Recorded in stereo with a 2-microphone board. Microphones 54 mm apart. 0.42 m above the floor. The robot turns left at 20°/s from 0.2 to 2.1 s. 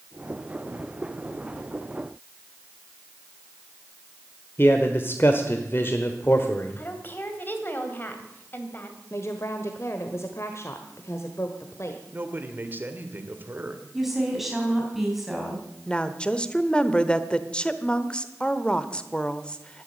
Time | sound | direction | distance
4.6 | a man speaking | 45° left (ahead or behind) | 1.2 m
6.8 | a woman speaking | 35° left (ahead or behind) | 2.5 m
9.1 | a woman speaking | 55° left (ahead or behind) | 1.3 m
12.1 | a man speaking | 35° right (ahead or behind) | 1.8 m
13.9 | a woman speaking | 5° right (ahead or behind) | 3 m
15.9 | a woman speaking | 15° left (ahead or behind) | 1.0 m